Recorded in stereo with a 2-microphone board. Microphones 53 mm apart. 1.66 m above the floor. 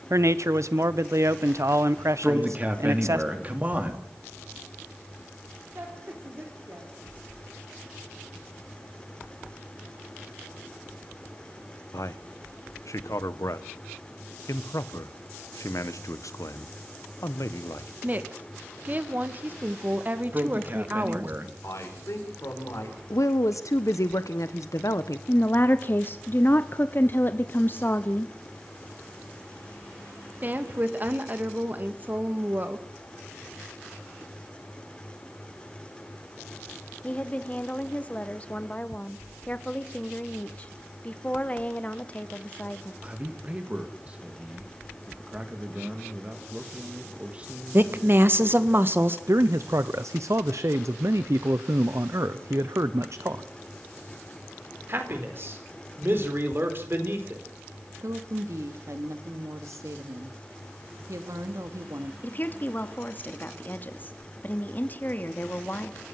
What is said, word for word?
Her nature was morbidly open to all impressions. Throw the cap anywhere. Come on. Hi. She caught her breasts. Improper, she managed to exclaim. Unladylike. Nick, give one teaspoonful every Throw two or three hours. Anywhere. I think from my... Will was too busy working at his developing. In the latter case, do not cook until it becomes soggy. Stamped with unutterable and solemn woe. He had been handling his letters one by one, carefully fingering each, before laying it on the table beside him. I've eaten paper, said he, with the crack of the gun, without looking or seeing... Thick masses of muscles. During his progress, he saw the shades of many people of whom, on Earth, he had heard much talk. Happiness. Misery lurks beneath it. Philip indeed had nothing more to say to him. He had learned all he wanted. It appeared to be well forested about the edges, but in the interior there were wide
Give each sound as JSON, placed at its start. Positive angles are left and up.
{"t": 0.1, "sound": "a man speaking", "side_deg": -65, "distance_m": 1.0}
{"t": 2.2, "sound": "a man speaking", "side_deg": -30, "distance_m": 3.0}
{"t": 5.8, "sound": "a woman speaking", "side_deg": -50, "distance_m": 4.0}
{"t": 11.9, "sound": "a man speaking", "side_deg": 75, "distance_m": 1.3}
{"t": 18.0, "sound": "a woman speaking", "side_deg": -35, "distance_m": 1.6}
{"t": 20.3, "sound": "a man speaking", "side_deg": -40, "distance_m": 2.0}
{"t": 21.6, "sound": "a man speaking", "side_deg": 65, "distance_m": 6.5}
{"t": 23.1, "sound": "a woman speaking", "side_deg": 75, "distance_m": 1.1}
{"t": 25.3, "sound": "a woman speaking", "side_deg": 40, "distance_m": 0.9}
{"t": 30.4, "sound": "a woman speaking", "side_deg": -35, "distance_m": 2.0}
{"t": 37.0, "sound": "a woman speaking", "side_deg": 25, "distance_m": 1.5}
{"t": 43.0, "sound": "a man speaking", "side_deg": -25, "distance_m": 3.0}
{"t": 47.7, "sound": "a woman speaking", "side_deg": -40, "distance_m": 1.6}
{"t": 49.3, "sound": "a man speaking", "side_deg": -65, "distance_m": 0.9}
{"t": 54.9, "sound": "a man speaking", "side_deg": -45, "distance_m": 4.5}
{"t": 58.0, "sound": "a woman speaking", "side_deg": -65, "distance_m": 2.5}
{"t": 62.2, "sound": "a woman speaking", "side_deg": 35, "distance_m": 2.5}